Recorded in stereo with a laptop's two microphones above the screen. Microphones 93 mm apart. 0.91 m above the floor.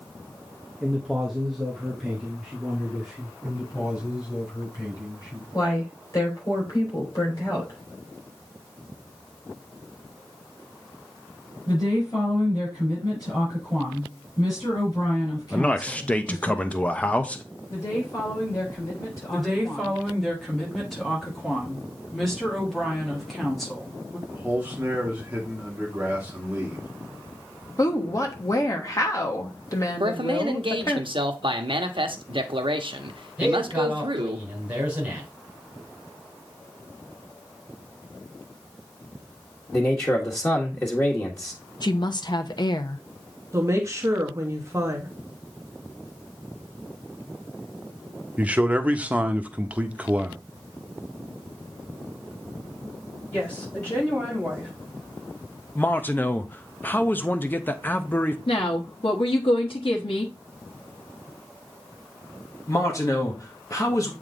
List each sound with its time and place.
0.8 s a man speaking: 5° right (ahead or behind), 0.7 m
3.4 s a man speaking: 40° left (ahead or behind), 4 m
5.5 s a woman speaking: 35° left (ahead or behind), 3.5 m
11.7 s a woman speaking: 45° left (ahead or behind), 4 m
15.5 s a man speaking: 15° left (ahead or behind), 0.8 m
17.7 s a woman speaking: 35° left (ahead or behind), 4 m
19.3 s a woman speaking: centre (ahead or behind), 2.0 m
24.3 s a man speaking: 20° right (ahead or behind), 2 m
27.8 s a woman speaking: 35° left (ahead or behind), 1.2 m
30.0 s a man speaking: 65° right (ahead or behind), 1.1 m
33.4 s a man speaking: 15° right (ahead or behind), 3 m
39.7 s a man speaking: 30° left (ahead or behind), 1.3 m
41.8 s a woman speaking: 55° left (ahead or behind), 0.8 m
43.5 s a woman speaking: 30° right (ahead or behind), 1.0 m
48.4 s a man speaking: 15° right (ahead or behind), 0.9 m
53.3 s a woman speaking: 15° left (ahead or behind), 5.5 m
55.8 s a man speaking: 20° left (ahead or behind), 0.6 m
58.5 s a woman speaking: 70° left (ahead or behind), 1.2 m
62.7 s a man speaking: 35° left (ahead or behind), 1.4 m